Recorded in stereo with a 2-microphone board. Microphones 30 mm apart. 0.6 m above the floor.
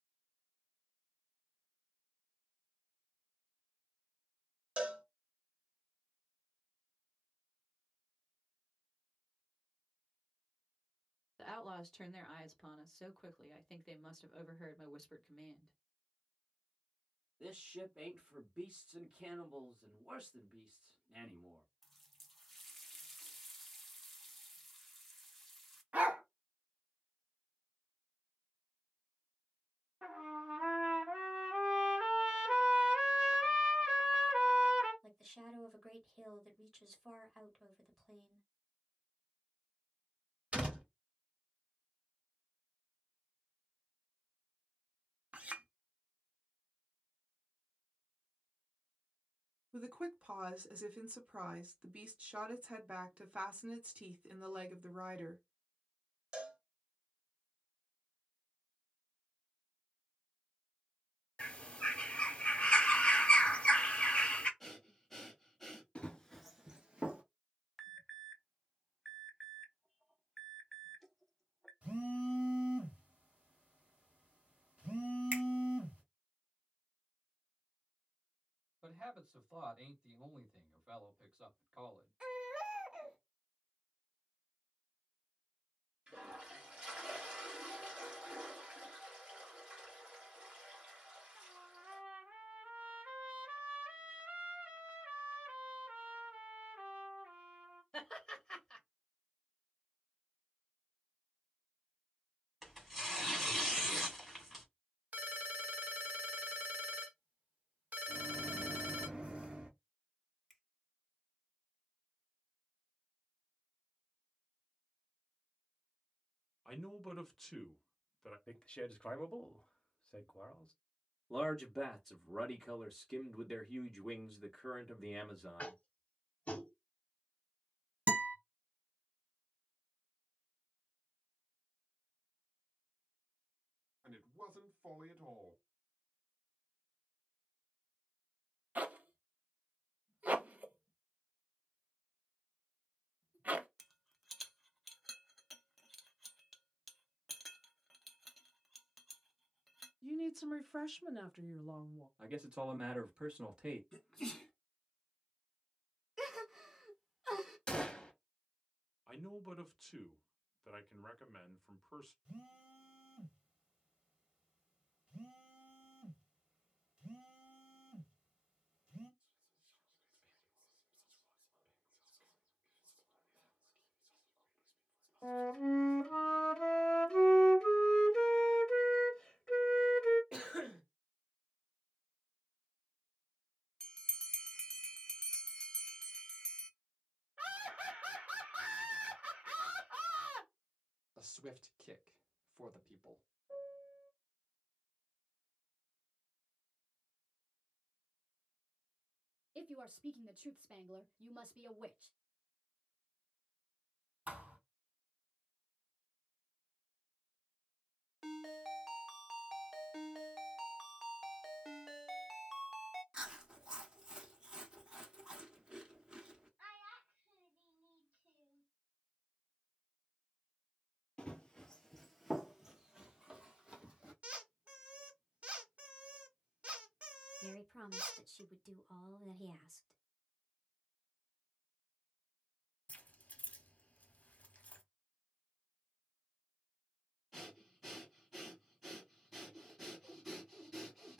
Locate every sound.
4.8 s a cowbell: 40° right (ahead or behind), 1.0 m
11.4 s a woman speaking: 15° left (ahead or behind), 0.9 m
17.4 s a man speaking: 20° right (ahead or behind), 1.1 m
21.8 s a running tap: 5° left (ahead or behind), 0.5 m
25.9 s a dog barking: 65° right (ahead or behind), 0.8 m
30.0 s a trumpet: 25° right (ahead or behind), 1.1 m
35.0 s a woman speaking: 15° right (ahead or behind), 1.5 m
40.5 s a door slam: 45° right (ahead or behind), 1.3 m
45.3 s a clink: 50° right (ahead or behind), 0.6 m
49.7 s a woman speaking: 45° right (ahead or behind), 1.1 m
56.3 s a cowbell: 30° right (ahead or behind), 1.2 m
61.4 s a bird: 40° left (ahead or behind), 0.7 m
64.6 s breathing: 5° left (ahead or behind), 1.0 m
66.0 s running footsteps: 35° left (ahead or behind), 0.6 m; by 67.2 s 45° right (ahead or behind), 1.0 m
67.8 s an alarm: 5° left (ahead or behind), 0.6 m
71.8 s a phone buzzing: 40° right (ahead or behind), 1.4 m
75.3 s a finger snap: 65° right (ahead or behind), 1.4 m
78.8 s a man speaking: 35° right (ahead or behind), 1.4 m
82.2 s a baby crying: 30° right (ahead or behind), 1.2 m
86.1 s a toilet flushing: 35° right (ahead or behind), 1.6 m
91.3 s a trumpet: 55° right (ahead or behind), 0.8 m
97.9 s laughter: 25° left (ahead or behind), 1.2 m
102.6 s tearing paper: 5° right (ahead or behind), 1.6 m
105.1 s a ringtone: 60° right (ahead or behind), 0.9 m
108.1 s a microwave: 35° right (ahead or behind), 0.8 m
110.5 s a finger snap: 5° left (ahead or behind), 1.2 m
116.7 s a man speaking: 10° left (ahead or behind), 0.8 m
118.5 s a man speaking: 35° left (ahead or behind), 0.7 m
121.3 s a man speaking: 5° left (ahead or behind), 0.7 m
125.6 s tapping: 50° left (ahead or behind), 0.8 m
128.1 s a guitar: 60° right (ahead or behind), 1.4 m
134.0 s a man speaking: 60° right (ahead or behind), 1.4 m
138.8 s a zipper: 60° right (ahead or behind), 0.6 m
143.8 s a rattle: 5° right (ahead or behind), 0.5 m
150.0 s a woman speaking: 5° right (ahead or behind), 0.6 m
152.2 s a man speaking: 35° right (ahead or behind), 0.9 m
153.9 s a sneeze: 5° left (ahead or behind), 1.4 m
156.2 s a gasp: 10° right (ahead or behind), 0.6 m
157.7 s a gunshot: 25° left (ahead or behind), 0.9 m
159.1 s a man speaking: 10° left (ahead or behind), 0.7 m
162.2 s a phone buzzing: 35° right (ahead or behind), 1.1 m
169.2 s whispering: 40° right (ahead or behind), 1.1 m
175.2 s a flute: 25° left (ahead or behind), 0.7 m
180.3 s a cough: 25° right (ahead or behind), 1.5 m
183.8 s a bell: 20° left (ahead or behind), 0.5 m
187.4 s laughter: 65° right (ahead or behind), 1.4 m
191.2 s a man speaking: 35° right (ahead or behind), 0.9 m
193.5 s a piano: 30° right (ahead or behind), 1.5 m
199.6 s a woman speaking: 45° right (ahead or behind), 1.0 m
204.3 s a thud: 55° right (ahead or behind), 1.4 m
208.2 s a ringtone: 10° right (ahead or behind), 0.6 m
213.1 s chewing: 25° right (ahead or behind), 0.9 m
216.6 s a child speaking: 65° right (ahead or behind), 1.3 m
221.2 s running footsteps: 35° left (ahead or behind), 0.7 m; by 224.1 s 35° right (ahead or behind), 1.3 m
224.2 s a squeak: 45° right (ahead or behind), 0.9 m
227.4 s a woman speaking: centre (ahead or behind), 0.9 m
232.9 s keys jangling: 55° left (ahead or behind), 0.8 m
237.3 s breathing: 5° right (ahead or behind), 1.6 m